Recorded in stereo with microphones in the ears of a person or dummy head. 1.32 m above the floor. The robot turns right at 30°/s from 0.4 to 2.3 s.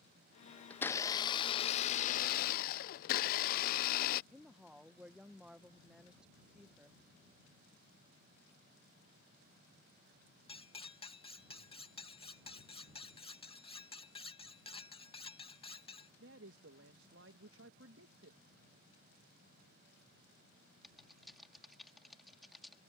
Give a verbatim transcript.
In the hall, where young Marvel had managed to perceive her, that is the landslide which I predicted.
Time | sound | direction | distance
0.7 | a blender | 10° left | ?
4.3 | a woman speaking | 10° right (ahead or behind) | ?
10.5 | cutlery clinking | 30° left (ahead or behind) | ?
16.2 | a man speaking | 80° right | ?
20.8 | typing on a keyboard | 5° right (ahead or behind) | ?